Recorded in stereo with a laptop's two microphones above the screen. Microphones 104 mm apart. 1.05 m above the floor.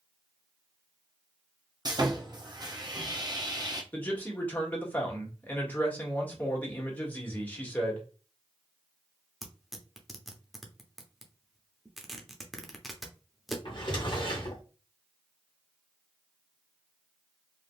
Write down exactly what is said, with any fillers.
The gypsy returned to the fountain, and addressing once more the image of Zizi, she said,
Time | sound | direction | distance
1.9 | sawing | 40° right (ahead or behind) | 0.7 m
3.9 | a man speaking | 15° left (ahead or behind) | 1.6 m
9.4 | tearing paper | centre (ahead or behind) | 0.5 m
13.7 | a drawer | 45° left (ahead or behind) | 1.2 m